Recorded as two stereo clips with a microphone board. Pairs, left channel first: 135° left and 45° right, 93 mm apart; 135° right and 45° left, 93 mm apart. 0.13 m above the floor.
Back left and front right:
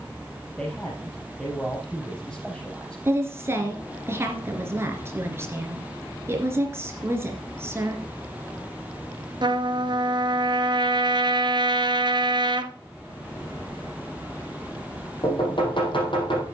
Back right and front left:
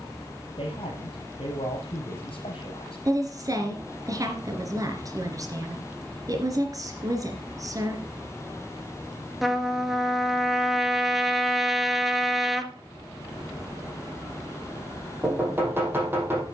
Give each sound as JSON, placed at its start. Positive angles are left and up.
{"t": 0.6, "sound": "a man speaking", "azimuth_deg": -145, "distance_m": 4.0}
{"t": 3.0, "sound": "a woman speaking", "azimuth_deg": 10, "distance_m": 2.5}
{"t": 9.4, "sound": "a trumpet", "azimuth_deg": -45, "distance_m": 1.1}
{"t": 15.2, "sound": "knocking", "azimuth_deg": 110, "distance_m": 4.5}